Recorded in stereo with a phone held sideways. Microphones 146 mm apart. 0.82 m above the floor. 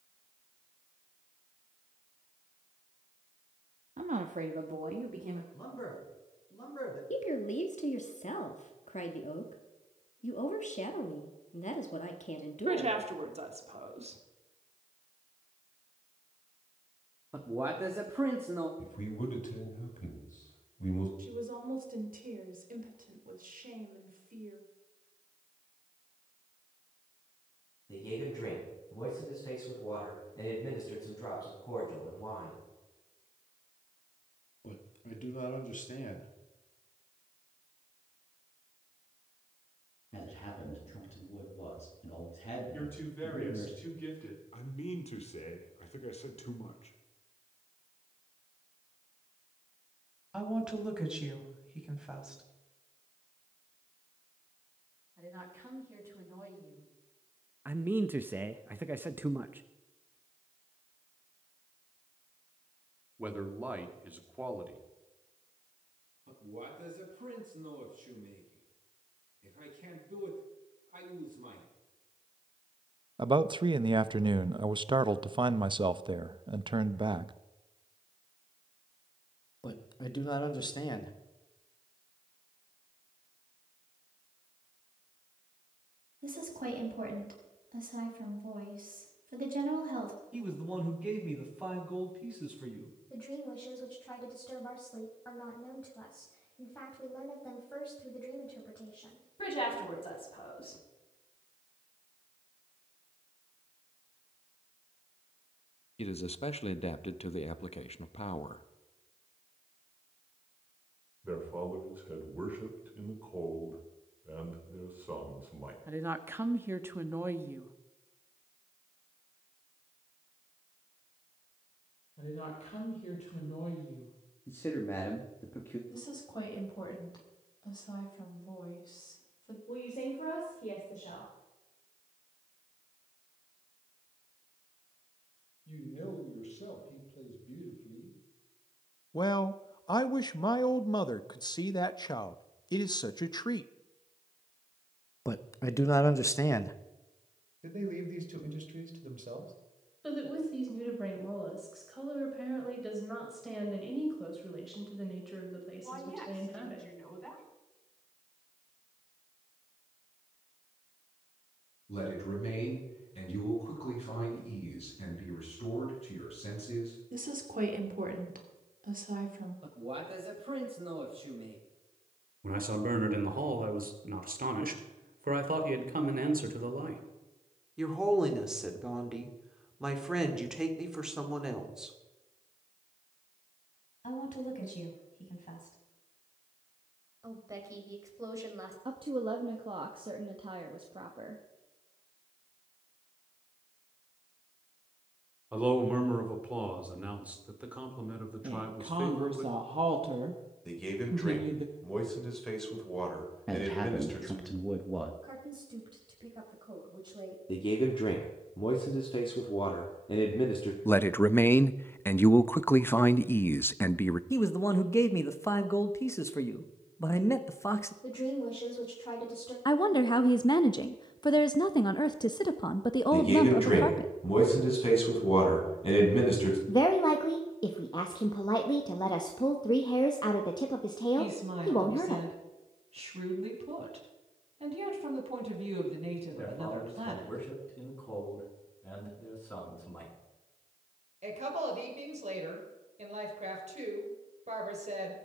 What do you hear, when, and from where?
4.0 s a woman speaking: 55° right (ahead or behind), 0.9 m; by 5.4 s 70° right (ahead or behind), 2.5 m
5.5 s a man speaking: 30° left (ahead or behind), 9 m
7.1 s a woman speaking: 55° left (ahead or behind), 1.5 m
12.7 s a woman speaking: 50° right (ahead or behind), 2.5 m
17.3 s a man speaking: 15° right (ahead or behind), 1.6 m
18.8 s a man speaking: 65° left (ahead or behind), 5 m
21.2 s a woman speaking: 75° right (ahead or behind), 3 m
27.9 s a man speaking: 25° left (ahead or behind), 7.5 m
34.6 s a man speaking: 60° left (ahead or behind), 2.0 m
40.1 s a man speaking: 50° left (ahead or behind), 9 m
42.7 s a man speaking: 15° left (ahead or behind), 7.5 m
44.5 s a man speaking: 50° left (ahead or behind), 2.5 m
50.3 s a woman speaking: 5° right (ahead or behind), 4 m
55.2 s a woman speaking: 20° right (ahead or behind), 7 m
57.6 s a man speaking: 15° right (ahead or behind), 0.7 m
63.2 s a man speaking: 10° right (ahead or behind), 2.0 m
66.3 s a man speaking: 65° right (ahead or behind), 6 m
73.2 s a man speaking: 35° right (ahead or behind), 0.6 m
79.6 s a man speaking: 30° left (ahead or behind), 1.4 m
86.2 s a woman speaking: 75° right (ahead or behind), 5 m
90.3 s a man speaking: 10° right (ahead or behind), 7 m
93.1 s a woman speaking: 10° left (ahead or behind), 4.5 m
99.4 s a woman speaking: 40° left (ahead or behind), 6.5 m
106.0 s a man speaking: 45° left (ahead or behind), 0.7 m
111.2 s a man speaking: 10° right (ahead or behind), 3.5 m
115.9 s a woman speaking: 15° right (ahead or behind), 1.2 m
122.2 s a woman speaking: 50° left (ahead or behind), 3.5 m
124.5 s a man speaking: 15° left (ahead or behind), 1.6 m
125.9 s a woman speaking: 30° left (ahead or behind), 5.5 m
129.7 s a woman speaking: 55° left (ahead or behind), 3.5 m
135.7 s a man speaking: 50° left (ahead or behind), 4.5 m
139.1 s a man speaking: 30° left (ahead or behind), 0.6 m
145.2 s a man speaking: 20° left (ahead or behind), 0.7 m
147.6 s a man speaking: 65° right (ahead or behind), 3 m
150.0 s a woman speaking: centre (ahead or behind), 4.5 m
155.8 s a woman speaking: 5° left (ahead or behind), 7 m
161.9 s a man speaking: 45° left (ahead or behind), 9.5 m
167.1 s a woman speaking: 75° right (ahead or behind), 3 m
169.6 s a man speaking: 40° right (ahead or behind), 4.5 m
172.4 s a man speaking: 80° right, 2 m
177.8 s a woman speaking: 5° right (ahead or behind), 2.5 m
184.0 s a woman speaking: 60° left (ahead or behind), 5 m
187.2 s a woman speaking: 25° right (ahead or behind), 3.5 m
188.8 s a woman speaking: 35° right (ahead or behind), 1.3 m
195.5 s a man speaking: 10° right (ahead or behind), 3 m
198.4 s a woman speaking: 40° right (ahead or behind), 1.4 m
200.7 s a man speaking: 5° left (ahead or behind), 4 m
203.5 s a man speaking: centre (ahead or behind), 1.3 m
205.2 s a woman speaking: 30° right (ahead or behind), 5.5 m
207.5 s a man speaking: 35° left (ahead or behind), 1.6 m
210.8 s a man speaking: 15° left (ahead or behind), 0.5 m
214.3 s a man speaking: 20° left (ahead or behind), 1.1 m
218.0 s a woman speaking: 30° left (ahead or behind), 3.5 m
219.7 s a woman speaking: 30° left (ahead or behind), 0.6 m
223.1 s a man speaking: 40° left (ahead or behind), 6 m
226.7 s a woman speaking: 30° left (ahead or behind), 1.1 m
231.2 s a woman speaking: 45° right (ahead or behind), 5.5 m
236.4 s a man speaking: 15° left (ahead or behind), 7.5 m
241.2 s a woman speaking: 50° right (ahead or behind), 4.5 m